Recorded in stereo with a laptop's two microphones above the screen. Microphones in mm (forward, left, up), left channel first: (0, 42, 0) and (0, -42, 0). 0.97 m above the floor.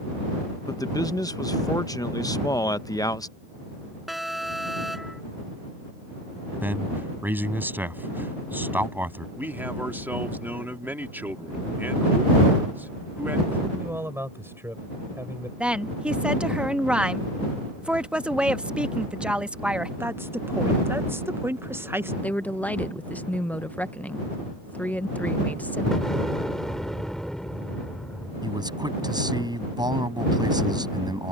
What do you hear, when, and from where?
0.7 s a man speaking: 50° left (ahead or behind)
4.1 s an alarm: centre (ahead or behind)
6.6 s a man speaking: 25° right (ahead or behind)
9.4 s a man speaking: 25° right (ahead or behind)
13.7 s a man speaking: 30° right (ahead or behind)
15.6 s a woman speaking: 15° right (ahead or behind)
20.0 s a woman speaking: 30° right (ahead or behind)
22.2 s a woman speaking: 20° left (ahead or behind)
25.9 s an explosion: 5° left (ahead or behind)
28.4 s a man speaking: 65° right (ahead or behind)